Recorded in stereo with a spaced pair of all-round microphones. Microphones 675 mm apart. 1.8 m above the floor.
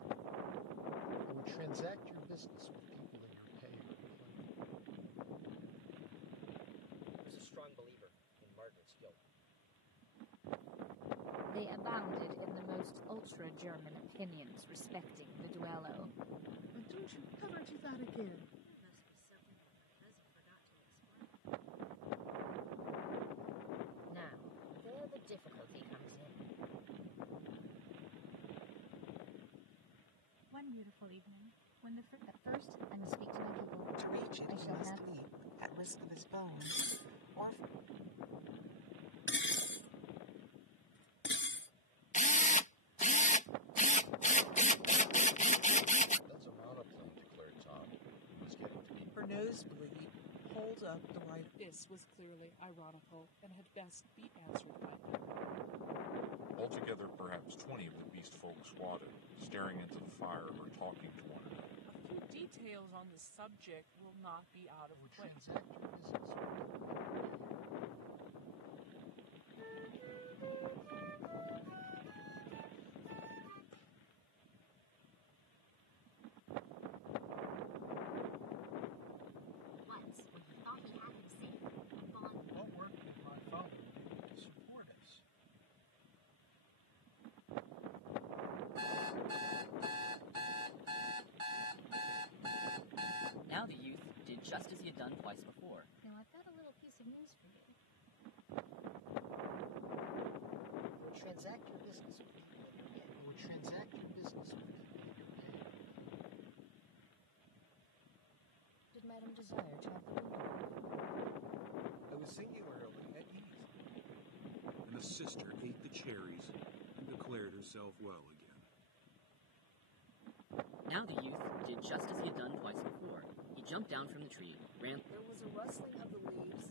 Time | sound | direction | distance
1.3 | a man speaking | 60° right (ahead or behind) | ?
7.2 | a man speaking | 80° left | ?
11.5 | a woman speaking | 5° right (ahead or behind) | ?
16.8 | a woman speaking | 15° left (ahead or behind) | ?
18.6 | a woman speaking | 75° right (ahead or behind) | ?
24.1 | a woman speaking | 70° left (ahead or behind) | ?
30.5 | a woman speaking | 35° right (ahead or behind) | ?
32.3 | a woman speaking | 35° right (ahead or behind) | ?
34.0 | a woman speaking | 40° right (ahead or behind) | ?
36.6 | dishes clattering | 20° left (ahead or behind) | ?
42.1 | a drill | 10° left (ahead or behind) | ?
46.3 | a man speaking | 85° left | ?
49.2 | a woman speaking | 60° left (ahead or behind) | ?
51.6 | a woman speaking | 10° left (ahead or behind) | ?
56.6 | a man speaking | 65° left (ahead or behind) | ?
61.9 | a woman speaking | 60° right (ahead or behind) | ?
64.9 | a man speaking | 35° left (ahead or behind) | ?
69.6 | a flute | 65° right (ahead or behind) | ?
73.7 | a gunshot | 60° left (ahead or behind) | ?
79.9 | a woman speaking | 70° left (ahead or behind) | ?
82.5 | a man speaking | 40° right (ahead or behind) | ?
88.8 | an alarm clock | 50° right (ahead or behind) | ?
93.5 | a man speaking | 45° left (ahead or behind) | ?
96.0 | a woman speaking | 45° left (ahead or behind) | ?
101.0 | a man speaking | 70° right (ahead or behind) | ?
103.2 | a man speaking | 35° left (ahead or behind) | ?
108.9 | a woman speaking | 55° left (ahead or behind) | ?
112.1 | a man speaking | 65° right (ahead or behind) | ?
114.9 | a man speaking | 30° right (ahead or behind) | ?
120.9 | a man speaking | 20° right (ahead or behind) | ?
125.1 | a woman speaking | 80° left | ?